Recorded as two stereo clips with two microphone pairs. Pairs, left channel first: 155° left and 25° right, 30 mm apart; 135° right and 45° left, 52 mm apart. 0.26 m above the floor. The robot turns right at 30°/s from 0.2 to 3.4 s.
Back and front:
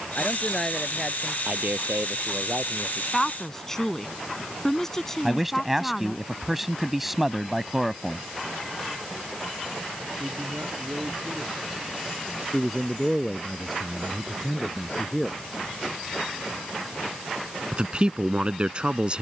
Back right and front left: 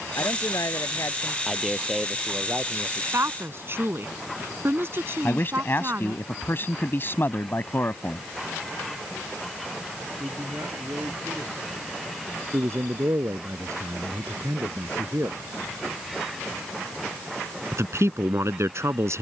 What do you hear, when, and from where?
0.1 s a woman speaking: 150° right; by 1.4 s 115° right
1.5 s a man speaking: 50° right; by 3.0 s 5° right
3.1 s a woman speaking: 70° left; by 6.2 s 75° left
5.2 s a man speaking: 110° right
10.2 s a man speaking: straight ahead
12.5 s a man speaking: 55° left
17.7 s a man speaking: 25° left